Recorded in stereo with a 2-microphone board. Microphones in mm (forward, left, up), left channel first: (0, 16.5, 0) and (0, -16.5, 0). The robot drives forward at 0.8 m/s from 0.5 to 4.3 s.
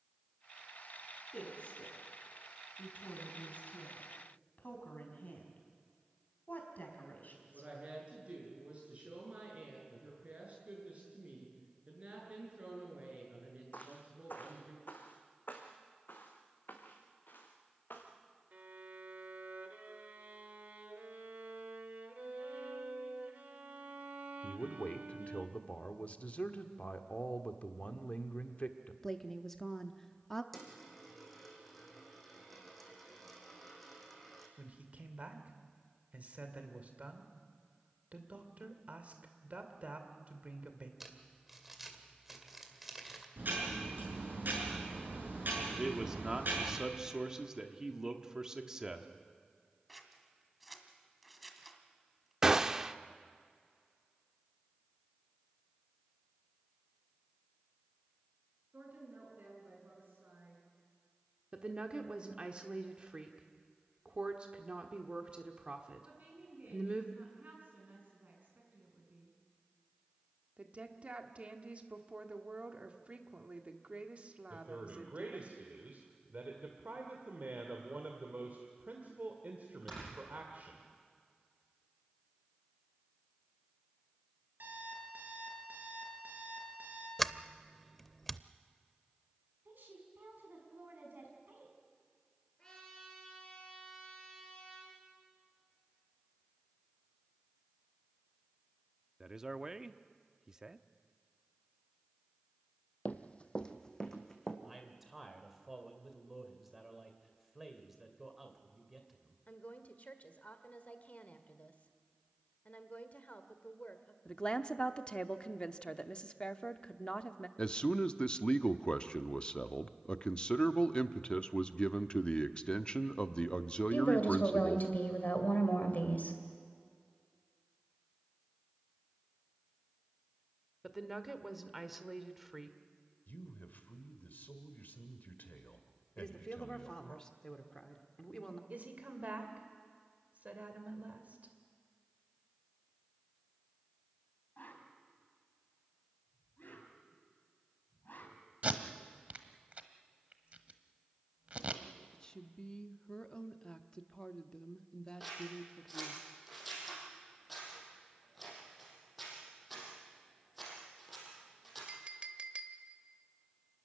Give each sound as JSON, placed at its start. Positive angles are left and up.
{"t": 1.3, "sound": "a woman speaking", "side_deg": 40, "distance_m": 6.0}
{"t": 7.5, "sound": "a woman speaking", "side_deg": -40, "distance_m": 7.5}
{"t": 13.7, "sound": "footsteps", "side_deg": 55, "distance_m": 2.0}
{"t": 18.5, "sound": "a violin", "side_deg": -55, "distance_m": 1.6}
{"t": 24.4, "sound": "a man speaking", "side_deg": 45, "distance_m": 1.4}
{"t": 29.0, "sound": "a woman speaking", "side_deg": 10, "distance_m": 0.7}
{"t": 30.5, "sound": "a dropped coin", "side_deg": 5, "distance_m": 3.5}
{"t": 34.6, "sound": "a man speaking", "side_deg": -50, "distance_m": 2.5}
{"t": 41.0, "sound": "crumpling", "side_deg": -5, "distance_m": 2.5}
{"t": 43.4, "sound": "ticking", "side_deg": -70, "distance_m": 6.5}
{"t": 45.8, "sound": "a man speaking", "side_deg": -20, "distance_m": 1.4}
{"t": 49.9, "sound": "scissors", "side_deg": -5, "distance_m": 1.7}
{"t": 52.4, "sound": "a gunshot", "side_deg": -15, "distance_m": 0.6}
{"t": 58.7, "sound": "a woman speaking", "side_deg": -60, "distance_m": 8.5}
{"t": 61.5, "sound": "a woman speaking", "side_deg": -30, "distance_m": 1.3}
{"t": 66.0, "sound": "a woman speaking", "side_deg": -60, "distance_m": 7.0}
{"t": 70.6, "sound": "a woman speaking", "side_deg": -40, "distance_m": 1.5}
{"t": 74.5, "sound": "a man speaking", "side_deg": -60, "distance_m": 1.9}
{"t": 79.9, "sound": "snoring", "side_deg": 5, "distance_m": 9.5}
{"t": 84.6, "sound": "an alarm clock", "side_deg": -80, "distance_m": 5.5}
{"t": 87.2, "sound": "a sliding door", "side_deg": 5, "distance_m": 0.5}
{"t": 89.7, "sound": "a woman speaking", "side_deg": -75, "distance_m": 5.0}
{"t": 92.6, "sound": "a trumpet", "side_deg": 15, "distance_m": 8.5}
{"t": 99.2, "sound": "a man speaking", "side_deg": -20, "distance_m": 0.6}
{"t": 103.0, "sound": "running footsteps", "side_deg": 55, "distance_m": 1.0}
{"t": 104.6, "sound": "a man speaking", "side_deg": -5, "distance_m": 1.9}
{"t": 109.5, "sound": "a woman speaking", "side_deg": 50, "distance_m": 1.6}
{"t": 114.2, "sound": "a woman speaking", "side_deg": 30, "distance_m": 0.9}
{"t": 117.6, "sound": "a man speaking", "side_deg": 30, "distance_m": 0.7}
{"t": 123.9, "sound": "a woman speaking", "side_deg": 55, "distance_m": 2.5}
{"t": 130.8, "sound": "a woman speaking", "side_deg": -5, "distance_m": 1.4}
{"t": 133.3, "sound": "a man speaking", "side_deg": 65, "distance_m": 1.9}
{"t": 136.2, "sound": "a man speaking", "side_deg": 25, "distance_m": 1.7}
{"t": 138.7, "sound": "a woman speaking", "side_deg": -50, "distance_m": 2.5}
{"t": 144.6, "sound": "a whoosh", "side_deg": 65, "distance_m": 2.5}
{"t": 148.6, "sound": "tape being pulled", "side_deg": -45, "distance_m": 1.2}
{"t": 152.1, "sound": "a woman speaking", "side_deg": 25, "distance_m": 0.8}
{"t": 155.2, "sound": "scissors", "side_deg": 0, "distance_m": 5.5}
{"t": 161.9, "sound": "a clink", "side_deg": -30, "distance_m": 1.1}